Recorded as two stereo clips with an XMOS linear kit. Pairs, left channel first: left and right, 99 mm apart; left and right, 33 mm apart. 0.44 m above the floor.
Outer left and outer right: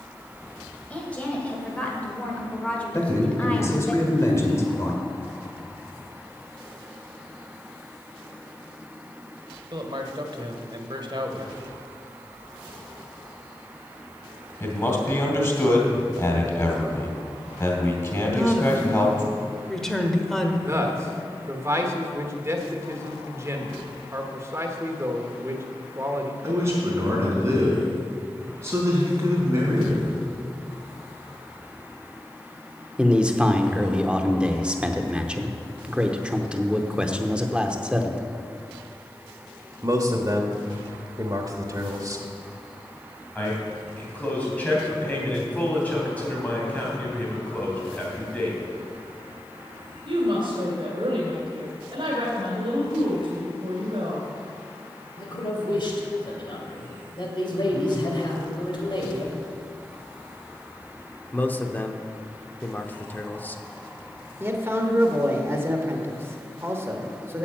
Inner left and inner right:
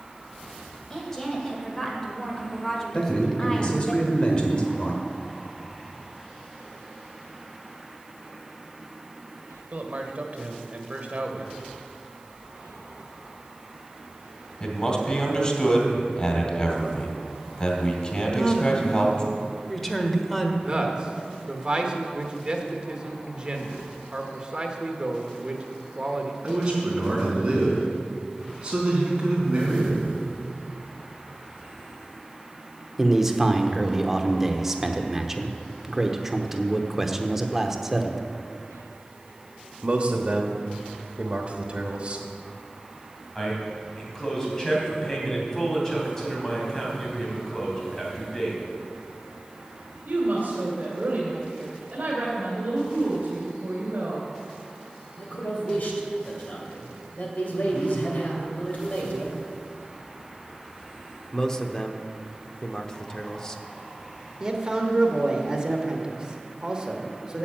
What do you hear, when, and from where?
0.9 s a woman speaking: 15° left (ahead or behind), 2.5 m; by 3.9 s 10° left (ahead or behind), 1.2 m
2.9 s a man speaking: 30° left (ahead or behind), 1.9 m
9.7 s a man speaking: 50° right (ahead or behind), 1.4 m
14.6 s a man speaking: 30° left (ahead or behind), 2.5 m
18.3 s a woman speaking: 5° left (ahead or behind), 1.3 m
20.6 s a man speaking: 25° right (ahead or behind), 1.2 m
26.4 s a man speaking: 30° right (ahead or behind), 4 m
33.0 s a man speaking: 10° right (ahead or behind), 0.8 m
39.8 s a man speaking: 35° right (ahead or behind), 1.1 m
43.4 s a man speaking: 15° left (ahead or behind), 3.5 m
50.0 s a woman speaking: 55° right (ahead or behind), 2.5 m
55.2 s a man speaking: 55° left (ahead or behind), 2.5 m
61.3 s a man speaking: 20° left (ahead or behind), 0.7 m
64.4 s a man speaking: 25° right (ahead or behind), 1.2 m